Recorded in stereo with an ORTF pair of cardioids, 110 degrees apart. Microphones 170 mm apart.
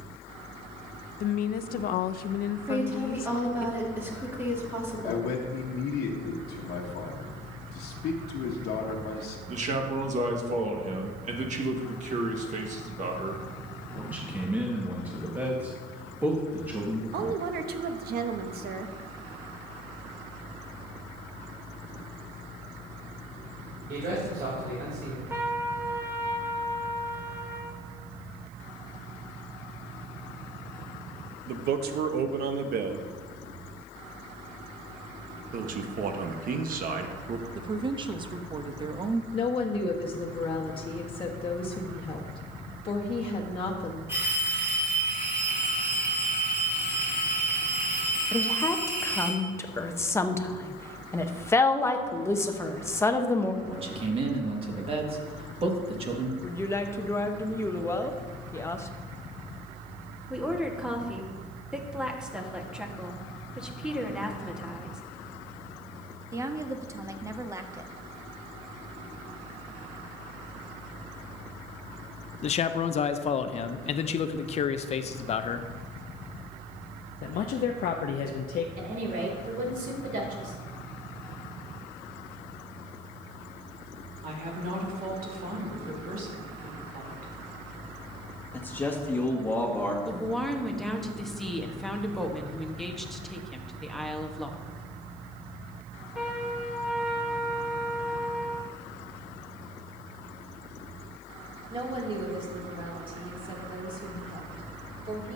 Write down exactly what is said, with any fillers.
The meanest of all human infirmities. Pray tell me all about it as quickly as possible. I went immediately to my father to speak to his daughter, my son. The chaperone's eyes followed him, and then she looked at the curious faces about her. When she came in and went to the beds, both of the children were only one or two of the gentlemen, sir. He dressed himself to be unseen. The books were open on the bed. Those who fought on the king's side were... The provincials reported their own. No one knew of his liberality except those whom he helped, for he had not the... But it had to come to earth sometime, and it fell like Lucifer, son of the morning. When she came in and went to the beds, both of the children... Would you like to drive the mule well? He asked. We ordered coffee, thick black stuff like treacle, which Peter anathematized. The Army of the Potomac never lacked it. The chaperone's eyes followed him, and then she looked at the curious faces about her. That much of their property has been taken. At any rate, it wouldn't suit the Duchess. I have not a fault to find with her person. That's just the old Wabar. The Boarin went down to the sea and found a boatman who engaged to take him to the Isle of Lark. No one knew of his liberality except those whom he helped, for he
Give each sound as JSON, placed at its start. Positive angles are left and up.
{"t": 1.2, "sound": "a woman speaking", "azimuth_deg": 60, "distance_m": 0.6}
{"t": 2.7, "sound": "a woman speaking", "azimuth_deg": -15, "distance_m": 2.5}
{"t": 5.0, "sound": "a man speaking", "azimuth_deg": 70, "distance_m": 1.2}
{"t": 9.5, "sound": "a man speaking", "azimuth_deg": -45, "distance_m": 1.5}
{"t": 13.9, "sound": "a man speaking", "azimuth_deg": -10, "distance_m": 1.5}
{"t": 17.1, "sound": "a woman speaking", "azimuth_deg": -65, "distance_m": 1.0}
{"t": 23.9, "sound": "a man speaking", "azimuth_deg": -65, "distance_m": 3.0}
{"t": 25.3, "sound": "a trumpet", "azimuth_deg": -15, "distance_m": 1.1}
{"t": 31.5, "sound": "a man speaking", "azimuth_deg": -70, "distance_m": 1.0}
{"t": 35.5, "sound": "a man speaking", "azimuth_deg": -55, "distance_m": 1.2}
{"t": 37.5, "sound": "a woman speaking", "azimuth_deg": -30, "distance_m": 0.8}
{"t": 39.3, "sound": "a woman speaking", "azimuth_deg": 30, "distance_m": 1.3}
{"t": 44.1, "sound": "a phone ringing", "azimuth_deg": -15, "distance_m": 3.0}
{"t": 48.3, "sound": "a woman speaking", "azimuth_deg": 15, "distance_m": 0.9}
{"t": 53.6, "sound": "a man speaking", "azimuth_deg": -35, "distance_m": 1.6}
{"t": 56.4, "sound": "a woman speaking", "azimuth_deg": 15, "distance_m": 0.8}
{"t": 60.3, "sound": "a woman speaking", "azimuth_deg": -5, "distance_m": 1.4}
{"t": 66.3, "sound": "a woman speaking", "azimuth_deg": -15, "distance_m": 0.9}
{"t": 72.4, "sound": "a man speaking", "azimuth_deg": 40, "distance_m": 0.5}
{"t": 77.2, "sound": "a man speaking", "azimuth_deg": 55, "distance_m": 0.7}
{"t": 78.8, "sound": "a woman speaking", "azimuth_deg": -55, "distance_m": 3.0}
{"t": 84.2, "sound": "a woman speaking", "azimuth_deg": -60, "distance_m": 3.0}
{"t": 88.5, "sound": "a man speaking", "azimuth_deg": 10, "distance_m": 1.7}
{"t": 90.0, "sound": "a woman speaking", "azimuth_deg": 0, "distance_m": 1.1}
{"t": 96.2, "sound": "a trumpet", "azimuth_deg": -5, "distance_m": 2.5}
{"t": 101.7, "sound": "a woman speaking", "azimuth_deg": -30, "distance_m": 2.5}